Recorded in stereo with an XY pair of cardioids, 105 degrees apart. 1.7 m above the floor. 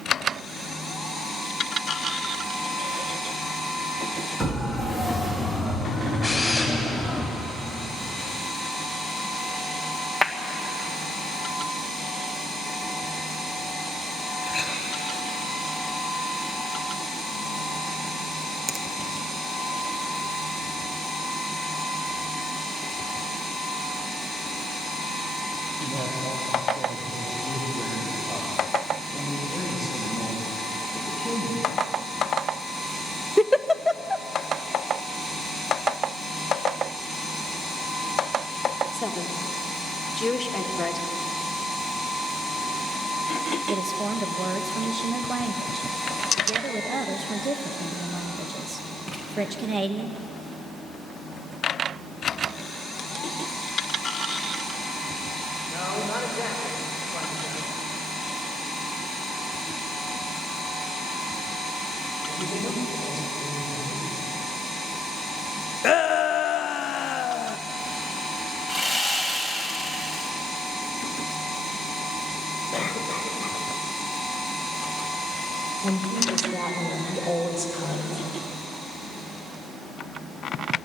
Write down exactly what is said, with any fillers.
Seven. Jewish egg bread. It is formed of words from the Chinook language, together with others from different Indian languages. French Canadian. No, not exactly. When he was that way, he always comes.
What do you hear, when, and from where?
4.4 s a siren: 30° right, 4.5 m; by 7.2 s straight ahead, 6.5 m
6.2 s a drill: 10° left, 8.5 m
10.2 s a clap: 5° right, 2 m
14.4 s a clink: 20° left, 8 m
18.7 s a finger snap: 30° right, 1.0 m
25.8 s a man speaking: 50° right, 3.5 m
27.4 s a man speaking: 10° right, 9.5 m
33.4 s a giggle: 5° left, 0.6 m
38.9 s a woman speaking: 20° left, 2.5 m
43.7 s a woman speaking: 30° right, 2 m
49.1 s writing: 25° right, 5 m
55.7 s a man speaking: 10° right, 7 m
62.3 s a man speaking: 10° right, 10 m
65.8 s a shout: 65° left, 0.7 m
68.7 s sawing: 15° right, 4.5 m
72.7 s a cough: 40° left, 1.9 m
75.8 s a woman speaking: 25° right, 5.5 m